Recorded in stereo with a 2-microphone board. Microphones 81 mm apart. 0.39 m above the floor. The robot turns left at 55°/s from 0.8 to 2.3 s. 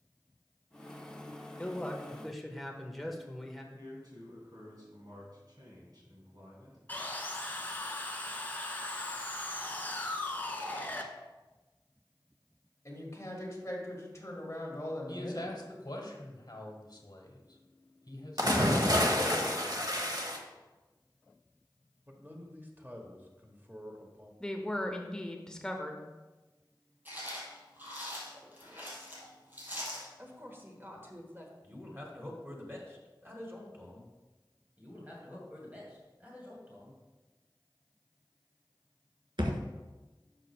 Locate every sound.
1.6 s a man speaking: 20° left (ahead or behind), 0.9 m; by 3.6 s centre (ahead or behind), 0.9 m
3.7 s a man speaking: 55° right (ahead or behind), 2.5 m
6.9 s sawing: 25° left (ahead or behind), 0.9 m
12.8 s a woman speaking: 35° left (ahead or behind), 1.7 m
15.1 s a man speaking: 55° left (ahead or behind), 1.6 m
18.4 s a splash: 50° right (ahead or behind), 1.0 m
22.1 s a man speaking: 25° right (ahead or behind), 1.2 m
24.4 s a woman speaking: 10° left (ahead or behind), 0.8 m
27.1 s chewing: 20° right (ahead or behind), 2.5 m
30.2 s a woman speaking: 25° right (ahead or behind), 1.3 m
31.6 s a man speaking: 30° right (ahead or behind), 1.7 m
34.8 s a man speaking: 20° right (ahead or behind), 2.5 m
39.4 s a thud: 75° right (ahead or behind), 1.2 m